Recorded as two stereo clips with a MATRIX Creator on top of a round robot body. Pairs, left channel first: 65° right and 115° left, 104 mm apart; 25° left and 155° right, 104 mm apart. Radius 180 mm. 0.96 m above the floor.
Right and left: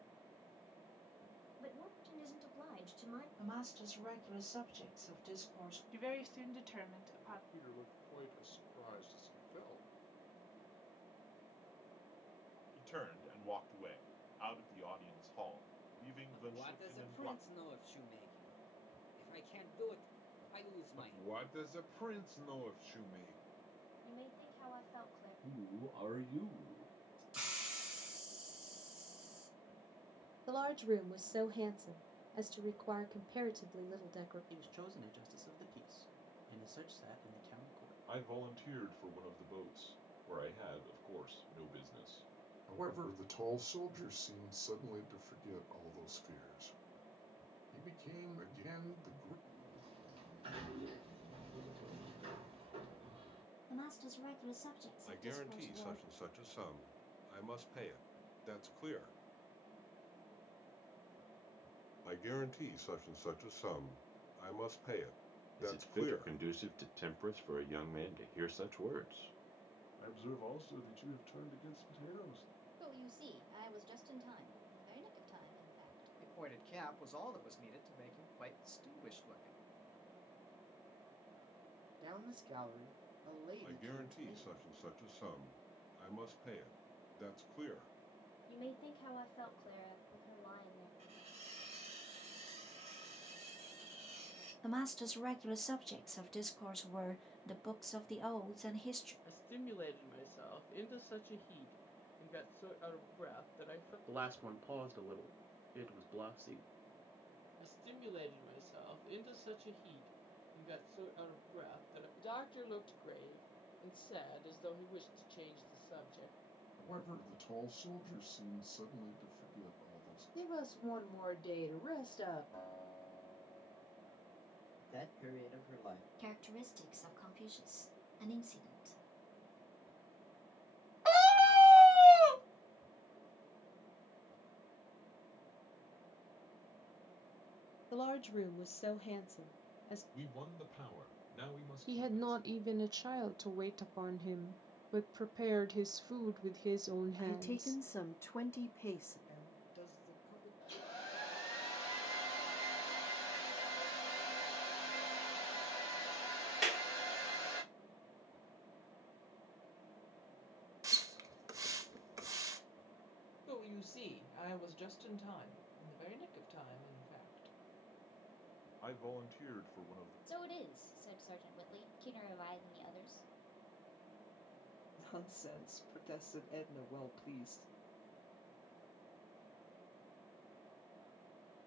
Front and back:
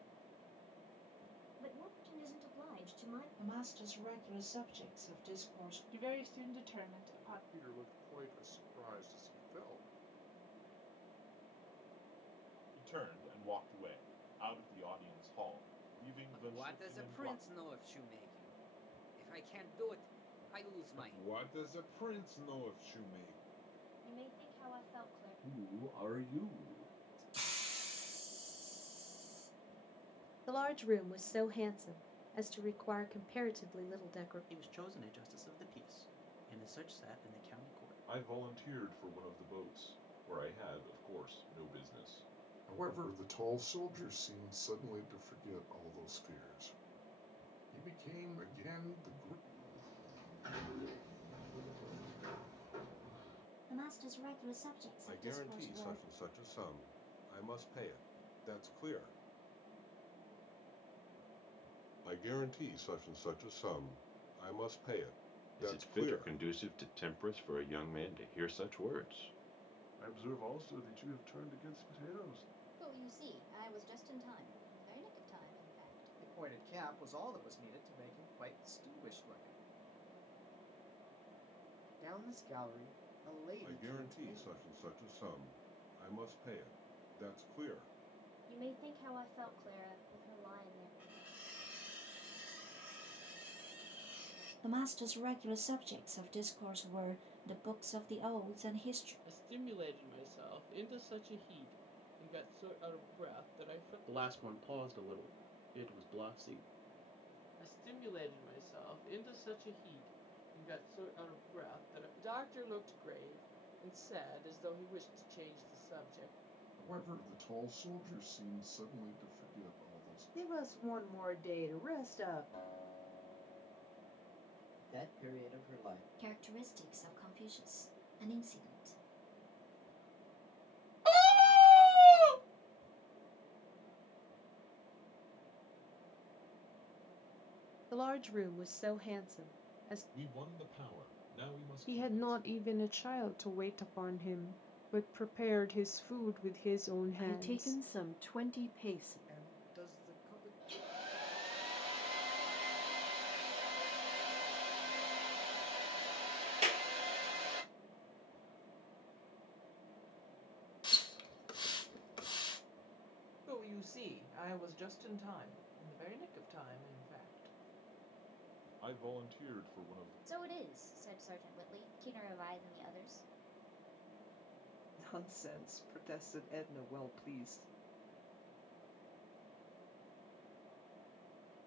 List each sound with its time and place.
1.6 s a woman speaking: 160° right, 1.7 m
3.4 s a woman speaking: 160° right, 1.7 m
5.9 s a woman speaking: 165° right, 1.1 m
7.5 s a man speaking: 100° right, 0.6 m
12.8 s a man speaking: 155° right, 1.0 m
16.3 s a man speaking: 65° right, 0.5 m
21.0 s a man speaking: 15° left, 0.5 m
24.0 s a woman speaking: 120° right, 1.6 m
25.4 s a man speaking: 155° left, 1.1 m
27.3 s a hiss: 165° right, 1.8 m
30.5 s a woman speaking: 100° left, 0.7 m
34.5 s a man speaking: 120° left, 0.6 m
38.1 s a man speaking: 165° left, 1.0 m
42.7 s a man speaking: 160° left, 1.1 m
49.5 s a sliding door: 145° left, 0.8 m
53.7 s a woman speaking: 115° right, 1.8 m
55.1 s a man speaking: 30° left, 0.7 m
62.0 s a man speaking: 10° right, 0.7 m
65.6 s a man speaking: 95° left, 0.7 m
70.0 s a man speaking: 60° right, 0.8 m
72.8 s a woman speaking: 155° left, 0.9 m
76.2 s a man speaking: 145° right, 0.9 m
82.0 s a man speaking: 150° left, 0.7 m
83.6 s a man speaking: 150° right, 0.8 m
88.5 s a woman speaking: 105° right, 0.6 m
91.0 s cutlery clinking: 125° left, 0.9 m
94.6 s a woman speaking: 155° right, 0.8 m
99.2 s a woman speaking: 140° right, 0.5 m
104.1 s a woman speaking: 175° right, 0.8 m
107.6 s a woman speaking: 100° left, 0.8 m
112.2 s a woman speaking: 100° right, 0.8 m
116.8 s a man speaking: 105° right, 1.7 m
120.3 s a woman speaking: 40° right, 0.7 m
122.5 s a guitar: 15° right, 0.7 m
124.8 s a man speaking: 130° right, 1.5 m
126.2 s a woman speaking: 165° right, 1.8 m
131.1 s a scream: 165° right, 1.7 m
137.9 s a woman speaking: 75° right, 0.5 m
140.1 s a man speaking: 155° right, 1.4 m
141.9 s a woman speaking: 80° left, 0.5 m
147.2 s a woman speaking: 30° right, 0.6 m
149.3 s a man speaking: 70° right, 0.7 m
150.6 s a hair dryer: 120° right, 0.8 m
156.6 s a clap: 160° right, 1.0 m
160.8 s a splash: 60° left, 0.6 m
163.5 s a woman speaking: 90° right, 0.7 m
168.8 s a man speaking: 125° right, 0.5 m
170.3 s a woman speaking: 100° right, 0.7 m
175.0 s a woman speaking: 55° right, 0.6 m